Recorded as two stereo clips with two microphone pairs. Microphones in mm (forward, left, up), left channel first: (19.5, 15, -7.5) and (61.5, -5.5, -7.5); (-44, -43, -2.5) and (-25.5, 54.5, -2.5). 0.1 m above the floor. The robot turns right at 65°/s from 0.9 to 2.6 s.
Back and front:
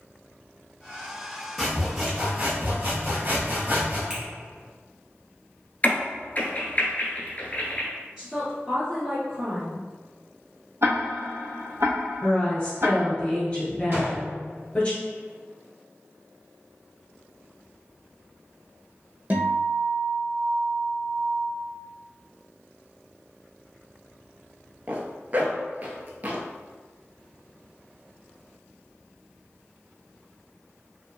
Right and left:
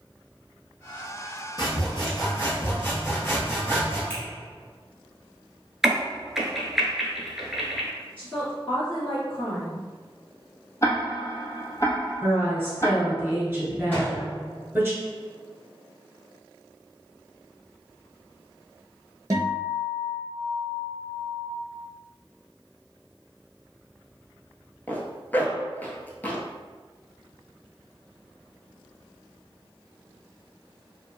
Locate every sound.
1.6 s sawing: 115° right, 1.1 m; by 4.0 s 50° right, 1.1 m
4.1 s a finger snap: 75° right, 1.4 m
5.8 s a crack: 160° left, 0.8 m
8.2 s a woman speaking: 65° right, 1.5 m
10.8 s ticking: 45° right, 1.1 m
12.2 s a woman speaking: 115° left, 1.2 m
13.9 s a gunshot: 40° right, 1.8 m
19.3 s a guitar: 25° left, 0.9 m
24.9 s a zipper: 40° right, 0.6 m